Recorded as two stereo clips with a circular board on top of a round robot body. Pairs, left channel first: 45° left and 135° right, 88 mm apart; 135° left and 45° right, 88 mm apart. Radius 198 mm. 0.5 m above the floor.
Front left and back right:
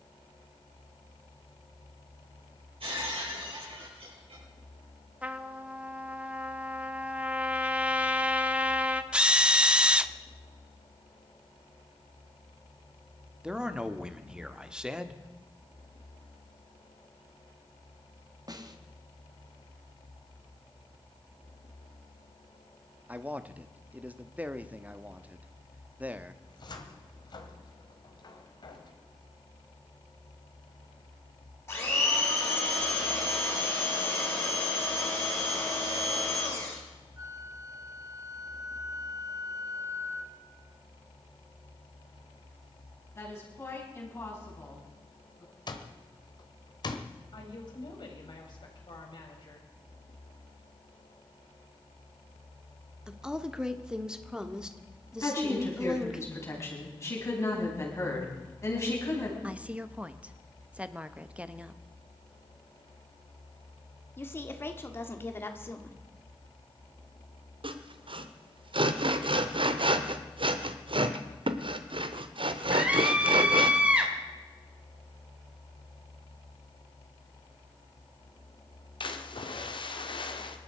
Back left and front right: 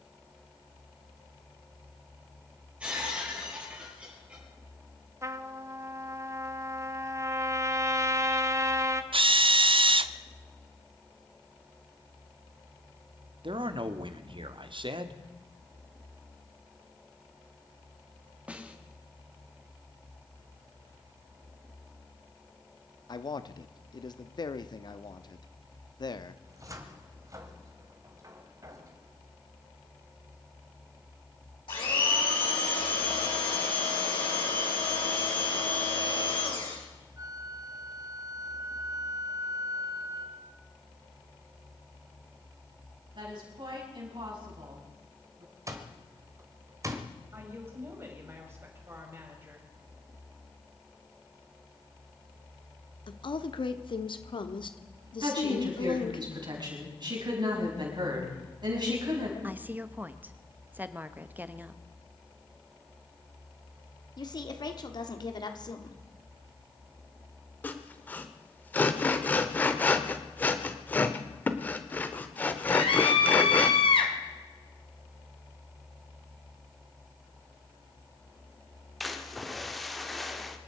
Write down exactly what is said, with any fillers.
There are no women here, I said. I wanted it. It is the very thing I wanted. There. That is quite impossible. I yield to nobody in my respect for our manager. Of all the great things promised, had she interfered with his protection, she could not have been heard. And if she could have... I see your point, said Margaret, getting up. You see, if Rachel doesn't give it up soon...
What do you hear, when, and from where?
2.8 s breaking glass: 125° right, 6 m
5.2 s a trumpet: 70° right, 1.4 m
9.1 s a drill: 55° right, 0.7 m
13.4 s a man speaking: 55° right, 1.3 m
18.5 s a snare drum: 120° right, 1.9 m
23.1 s a man speaking: 155° left, 1.1 m
26.4 s a cupboard door: 5° left, 1.5 m
31.7 s a blender: 105° left, 5.5 m
37.2 s a flute: 90° right, 2 m
43.1 s a woman speaking: 15° right, 5.5 m
45.7 s an alarm clock: 10° left, 1.5 m
47.3 s a woman speaking: 15° left, 4.5 m
53.1 s a woman speaking: 145° left, 1.5 m
55.2 s a woman speaking: 10° right, 6 m
59.4 s a woman speaking: 80° right, 1.2 m
64.2 s a woman speaking: 105° left, 2 m
67.6 s sawing: 155° right, 1.0 m
72.7 s a scream: 150° left, 2.5 m
79.0 s a splash: 45° left, 1.7 m